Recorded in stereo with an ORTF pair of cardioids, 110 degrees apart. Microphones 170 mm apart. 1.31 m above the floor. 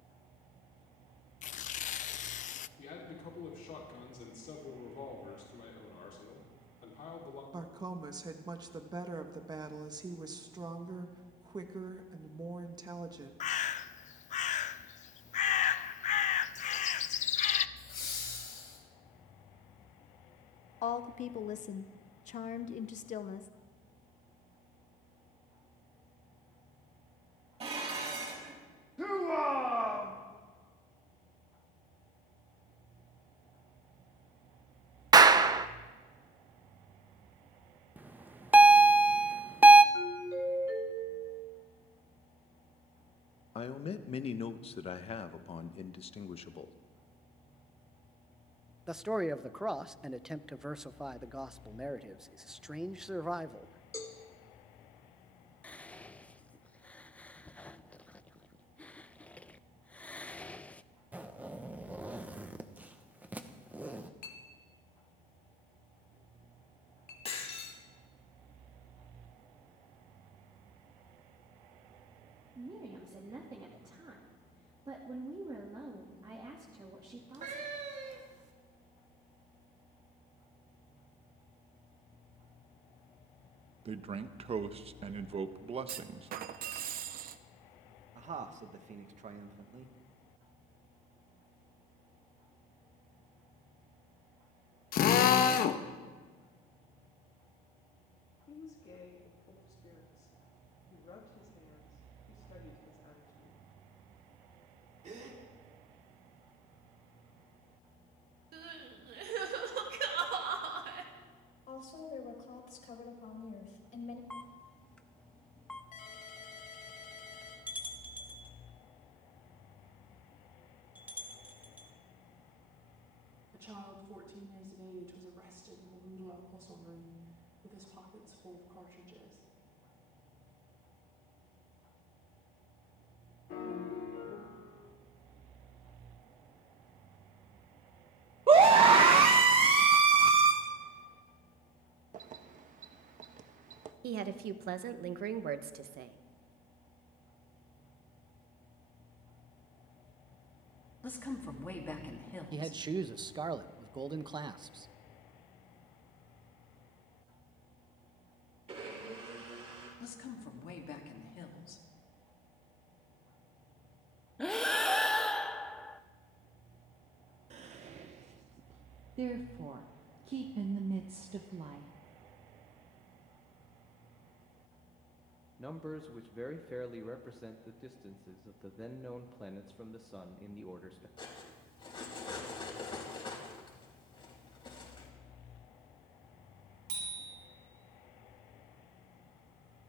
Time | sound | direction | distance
1.4 | tearing paper | 50° left | 0.5 m
2.8 | a man speaking | 55° left | 4 m
7.5 | a woman speaking | 25° right | 1.3 m
13.4 | a bird | 45° left | 0.6 m
17.8 | laughter | 60° left | 2.5 m
20.8 | a woman speaking | 45° left | 0.8 m
27.6 | dishes clattering | 35° right | 6 m
29.0 | a shout | 5° right | 2 m
35.1 | a clap | 25° right | 0.7 m
38.0 | a bell | 10° right | 0.9 m
39.9 | a doorbell | 20° right | 3 m
43.5 | a man speaking | 35° left | 1.0 m
48.9 | a man speaking | 5° right | 0.6 m
53.9 | a cowbell | 20° left | 2.5 m
55.6 | whispering | 10° left | 0.6 m
61.1 | a zipper | 10° right | 1.2 m
64.2 | a clink | 55° left | 2.5 m
67.2 | breaking glass | 40° left | 3 m
72.5 | a woman speaking | 25° right | 2.5 m
77.3 | a cat meowing | 50° right | 2.5 m
83.8 | a man speaking | 35° right | 1.0 m
85.9 | a clunk | 65° right | 0.9 m
88.2 | a man speaking | 45° right | 1.4 m
94.9 | a drill | 60° left | 1.2 m
98.5 | a woman speaking | 40° left | 3 m
105.0 | a gasp | 45° right | 3 m
108.5 | crying | 65° right | 2 m
111.7 | a woman speaking | 50° left | 5 m
114.3 | a camera shutter | 5° left | 1.2 m
115.9 | a ringtone | 55° left | 6.5 m
117.7 | a bell | 10° right | 1.9 m
123.5 | a woman speaking | 25° right | 5 m
133.5 | a piano | 70° left | 4.5 m
138.5 | a scream | 35° right | 1.1 m
142.1 | keys jangling | 50° right | 1.1 m
144.0 | a woman speaking | 65° right | 1.0 m
151.0 | a woman speaking | 10° left | 3 m
152.5 | a man speaking | 25° right | 0.8 m
158.7 | a blender | 40° right | 6.5 m
160.0 | a woman speaking | 65° left | 3 m
164.4 | breathing | 5° left | 0.8 m
167.5 | whispering | 45° right | 0.7 m
169.2 | a woman speaking | 35° right | 1.1 m
175.6 | a man speaking | straight ahead | 1.0 m
181.2 | cutlery clinking | 30° left | 4.5 m
186.9 | a bicycle bell | 70° right | 8 m